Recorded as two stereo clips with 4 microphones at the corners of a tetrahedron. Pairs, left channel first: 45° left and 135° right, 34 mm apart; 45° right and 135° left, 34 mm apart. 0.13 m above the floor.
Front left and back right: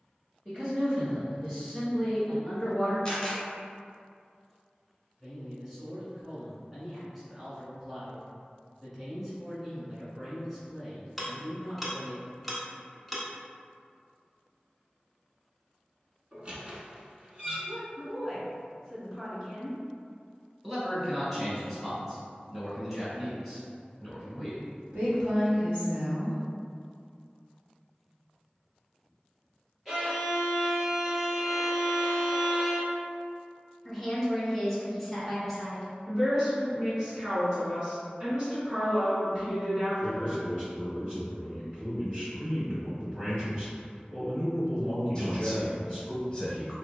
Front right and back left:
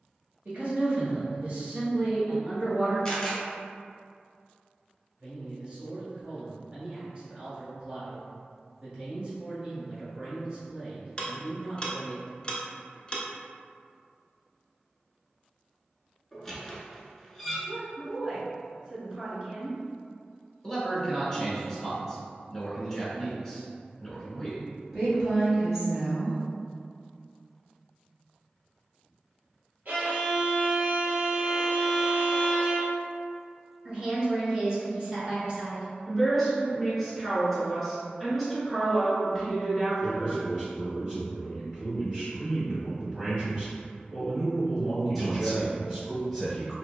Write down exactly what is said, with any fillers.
Because Newfoundland is simply an underwater... Vainly the sword of Colin, and the axe of Alfred plied. The Danes poured in like a brainless plague, they knew not where they... "What, my boy?" said the pot again. The leopard cannot change its spots, nor can the Japanese, nor can we. Big find it is so. Her hands were in his when he sat by her side. "Embarrassment makes cowards of us," and Mister Carlyle repeated it after her. The racehorse birds of brilliant plumage screamed among the branches, while the numerable monkeys on John C. spoke. Said he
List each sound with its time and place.
0.5 s a man speaking: 170° left, 1.8 m
3.0 s a camera shutter: 5° right, 1.2 m
5.2 s a man speaking: 150° left, 1.3 m
11.2 s ticking: 50° right, 0.6 m
16.3 s a squeak: 125° right, 0.6 m
17.7 s a woman speaking: 145° left, 1.1 m
20.6 s a man speaking: 65° right, 1.1 m
24.9 s a woman speaking: 150° right, 1.8 m
29.9 s a violin: 150° left, 2.0 m
33.9 s a woman speaking: 135° left, 1.1 m
36.1 s a woman speaking: 140° right, 1.4 m
40.0 s a man speaking: 175° right, 1.9 m
45.1 s a man speaking: 50° left, 1.5 m